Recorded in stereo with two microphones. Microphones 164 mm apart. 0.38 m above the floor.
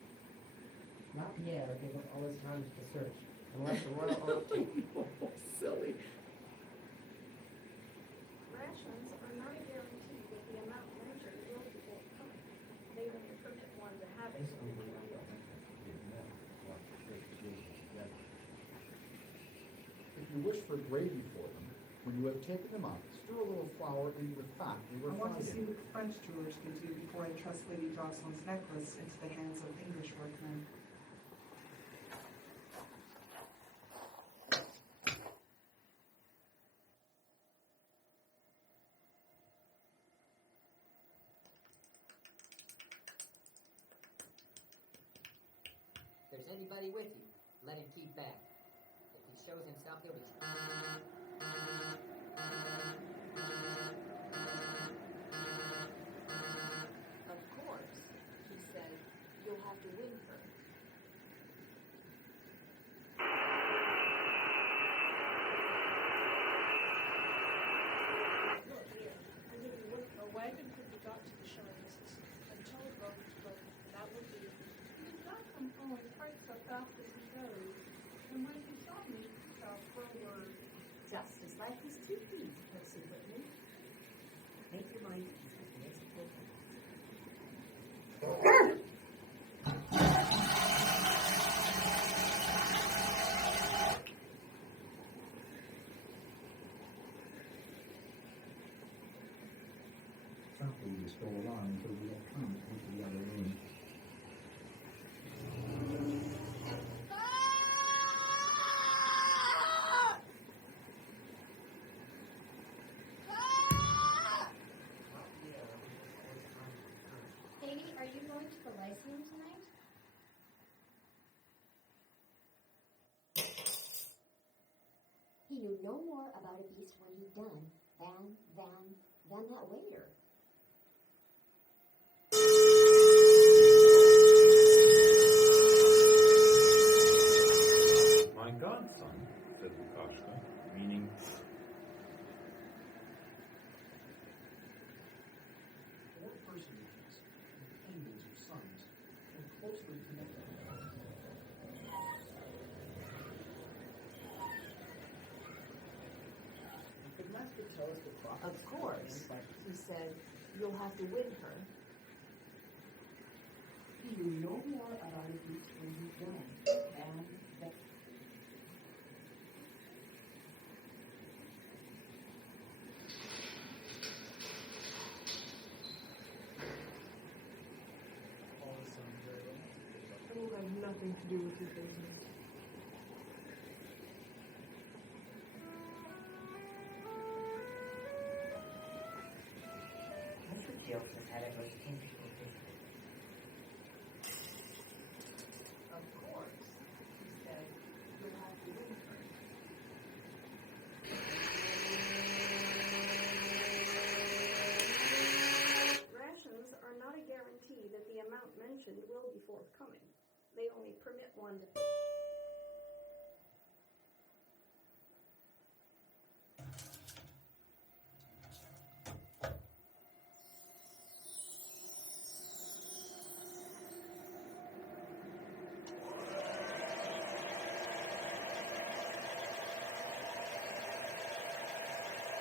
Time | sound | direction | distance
1.1 | a man speaking | 55° left (ahead or behind) | 2 m
3.6 | a giggle | centre (ahead or behind) | 1.6 m
8.5 | a woman speaking | 10° left (ahead or behind) | 1.5 m
14.4 | a man speaking | 30° left (ahead or behind) | 2.5 m
20.2 | a man speaking | 30° left (ahead or behind) | 1.0 m
25.1 | a woman speaking | 15° left (ahead or behind) | 3 m
31.9 | footsteps | 5° left (ahead or behind) | 2.5 m
34.5 | a clap | 10° left (ahead or behind) | 3.5 m
41.5 | a crack | 45° right (ahead or behind) | 0.9 m
46.3 | a man speaking | 25° right (ahead or behind) | 1.0 m
50.4 | an alarm clock | 30° left (ahead or behind) | 1.9 m
57.3 | a woman speaking | 30° right (ahead or behind) | 1.0 m
63.2 | a buzzer | 10° right (ahead or behind) | 1.1 m
68.7 | a woman speaking | 40° right (ahead or behind) | 1.1 m
70.1 | a woman speaking | centre (ahead or behind) | 1.4 m
74.9 | a woman speaking | 10° left (ahead or behind) | 2.5 m
81.1 | a woman speaking | 15° left (ahead or behind) | 0.8 m
84.7 | a woman speaking | 15° right (ahead or behind) | 1.2 m
88.2 | a dog barking | 65° right (ahead or behind) | 0.6 m
89.6 | a toilet flushing | 45° right (ahead or behind) | 2.5 m
94.0 | a finger snap | 10° left (ahead or behind) | 1.1 m
100.5 | a man speaking | 20° left (ahead or behind) | 1.9 m
105.2 | a sliding door | 60° left (ahead or behind) | 1.7 m
107.1 | a shout | 30° left (ahead or behind) | 0.9 m
113.7 | a thud | 60° left (ahead or behind) | 0.5 m
115.1 | a man speaking | 15° left (ahead or behind) | 4 m
117.6 | a woman speaking | 30° left (ahead or behind) | 2.5 m
123.3 | cutlery clinking | 45° left (ahead or behind) | 0.8 m
125.5 | a woman speaking | 30° left (ahead or behind) | 2.5 m
132.3 | an alarm | 40° left (ahead or behind) | 1.8 m
138.3 | a man speaking | 10° left (ahead or behind) | 1.2 m
141.2 | breathing | 20° left (ahead or behind) | 3 m
146.2 | a man speaking | 30° right (ahead or behind) | 1.9 m
150.2 | a squeak | 30° right (ahead or behind) | 0.9 m
157.0 | a man speaking | 45° left (ahead or behind) | 1.1 m
158.4 | a woman speaking | 20° left (ahead or behind) | 0.8 m
164.0 | a woman speaking | 5° right (ahead or behind) | 2.5 m
166.7 | a cowbell | 60° right (ahead or behind) | 1.7 m
172.9 | crushing | 5° right (ahead or behind) | 0.7 m
178.6 | a man speaking | 20° left (ahead or behind) | 1.1 m
180.3 | a woman speaking | 10° right (ahead or behind) | 0.8 m
185.6 | a flute | 5° left (ahead or behind) | 0.9 m
190.5 | a man speaking | 15° left (ahead or behind) | 2 m
194.2 | frying | 45° right (ahead or behind) | 1.5 m
195.9 | a woman speaking | 20° left (ahead or behind) | 3 m
201.0 | a blender | 65° left (ahead or behind) | 0.5 m
206.1 | a woman speaking | 15° left (ahead or behind) | 1.0 m
211.8 | a guitar | 55° left (ahead or behind) | 1.5 m
216.6 | a drawer | centre (ahead or behind) | 1.3 m
220.3 | a chime | 25° left (ahead or behind) | 2.5 m
225.9 | a hair dryer | 15° left (ahead or behind) | 2.5 m